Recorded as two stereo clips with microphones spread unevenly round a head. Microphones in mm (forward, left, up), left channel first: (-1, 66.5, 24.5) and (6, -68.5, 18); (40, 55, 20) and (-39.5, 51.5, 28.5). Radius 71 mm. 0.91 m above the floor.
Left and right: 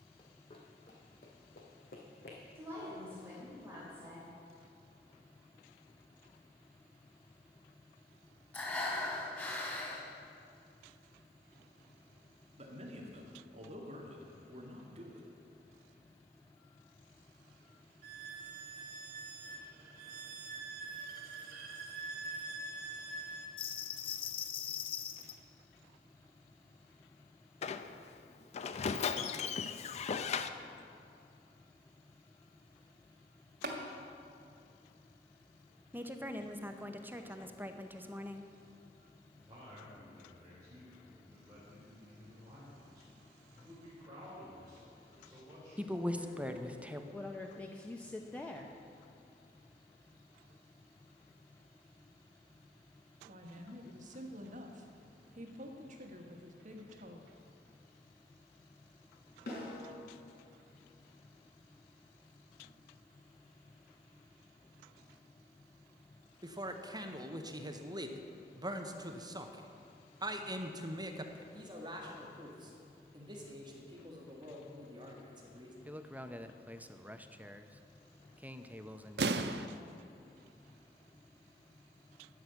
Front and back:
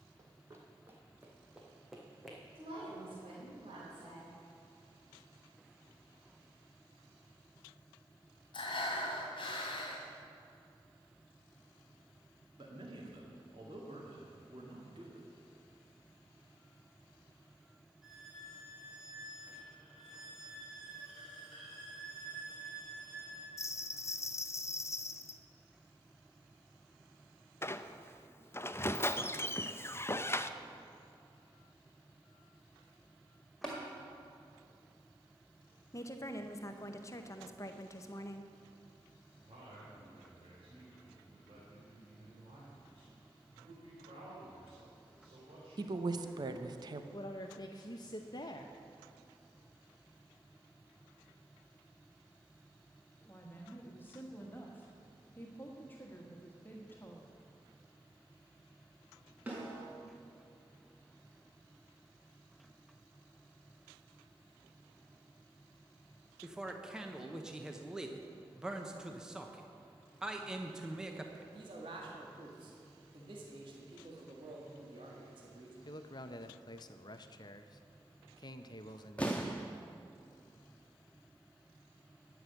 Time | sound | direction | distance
0.2 | running footsteps | 150° left | 1.8 m
2.5 | a woman speaking | 160° right | 3 m
8.5 | breathing | 15° left | 2.0 m
12.6 | a man speaking | 130° right | 1.9 m
18.0 | a violin | 90° right | 1.4 m
23.6 | a bell | 50° left | 0.6 m
27.6 | a squeak | 55° left | 0.6 m
33.6 | tapping | 85° right | 1.6 m
35.9 | a woman speaking | 20° right | 0.7 m
39.3 | a man speaking | 155° right | 3.5 m
45.8 | a woman speaking | 165° right | 0.8 m
47.1 | a woman speaking | 10° left | 0.7 m
53.3 | a woman speaking | 65° right | 1.3 m
59.5 | a snare drum | 110° left | 4.5 m
66.4 | a man speaking | 90° right | 0.9 m
71.5 | a man speaking | 145° right | 1.7 m
75.8 | a man speaking | 10° right | 0.6 m
79.2 | an explosion | 80° right | 0.5 m